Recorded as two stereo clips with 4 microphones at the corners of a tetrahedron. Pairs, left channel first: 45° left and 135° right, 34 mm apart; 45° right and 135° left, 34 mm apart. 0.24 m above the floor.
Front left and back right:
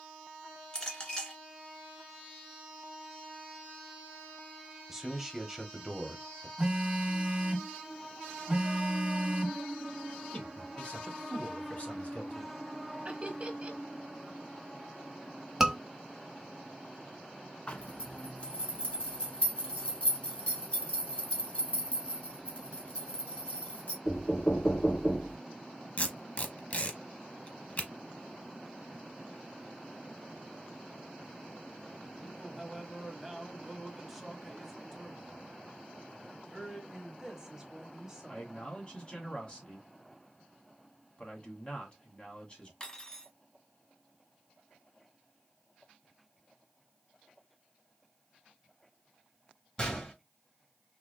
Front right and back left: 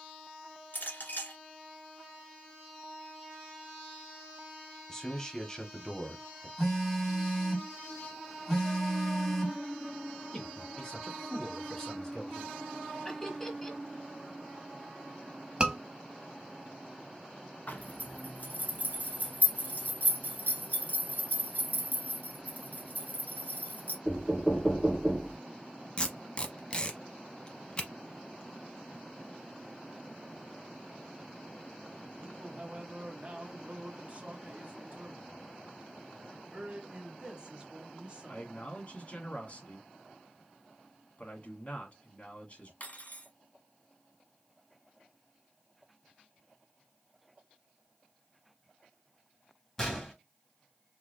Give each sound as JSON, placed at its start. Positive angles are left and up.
{"t": 0.7, "sound": "a clink", "azimuth_deg": -15, "distance_m": 1.8}
{"t": 4.9, "sound": "a man speaking", "azimuth_deg": -75, "distance_m": 0.9}
{"t": 6.6, "sound": "a phone buzzing", "azimuth_deg": -115, "distance_m": 1.3}
{"t": 10.3, "sound": "a man speaking", "azimuth_deg": 20, "distance_m": 2.0}
{"t": 13.1, "sound": "laughter", "azimuth_deg": -115, "distance_m": 1.1}
{"t": 15.6, "sound": "a scream", "azimuth_deg": 155, "distance_m": 1.0}
{"t": 17.7, "sound": "a zipper", "azimuth_deg": -10, "distance_m": 1.3}
{"t": 24.1, "sound": "knocking", "azimuth_deg": 20, "distance_m": 2.5}
{"t": 26.0, "sound": "tape being pulled", "azimuth_deg": 10, "distance_m": 0.8}
{"t": 32.2, "sound": "a man speaking", "azimuth_deg": 140, "distance_m": 1.1}
{"t": 36.9, "sound": "a woman speaking", "azimuth_deg": 160, "distance_m": 1.5}
{"t": 38.3, "sound": "a man speaking", "azimuth_deg": -5, "distance_m": 2.0}
{"t": 42.8, "sound": "cutlery clinking", "azimuth_deg": -20, "distance_m": 1.0}
{"t": 49.8, "sound": "a gunshot", "azimuth_deg": 25, "distance_m": 1.7}